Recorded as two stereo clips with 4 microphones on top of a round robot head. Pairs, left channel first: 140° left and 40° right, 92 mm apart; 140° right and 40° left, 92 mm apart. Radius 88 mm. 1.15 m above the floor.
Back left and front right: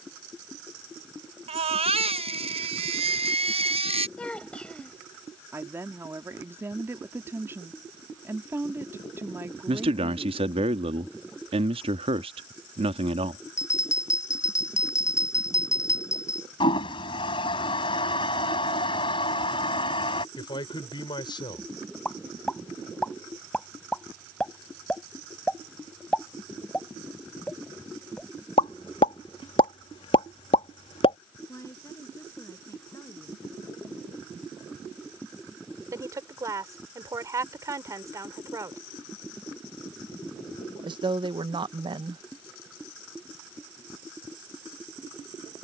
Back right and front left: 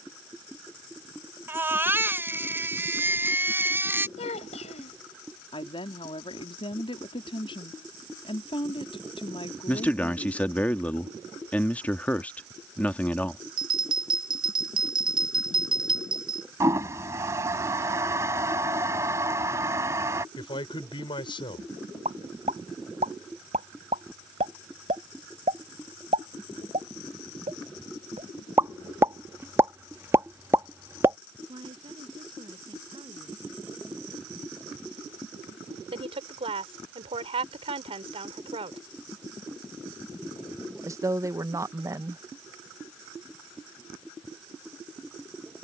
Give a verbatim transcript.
I then, however, examined it with attention, and found it to my great... Mister Darcy said very little, and Mister Hurst nothing at all. If I could be myself. Why, that is just what I can't tell you. Then he took the glass and poured half the contents down her throat. As though they were not men.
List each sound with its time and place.
1.5 s a baby crying: 30° right
4.2 s a child speaking: 140° right
5.5 s a woman speaking: 110° right
9.7 s a man speaking: 65° right
13.6 s a bell: 80° left
16.6 s a toilet flushing: 105° left
20.4 s a man speaking: straight behind
22.1 s a pop: 60° left
28.6 s a pop: 105° left
31.5 s a woman speaking: 80° left
35.9 s a woman speaking: 15° left
40.8 s a woman speaking: 15° right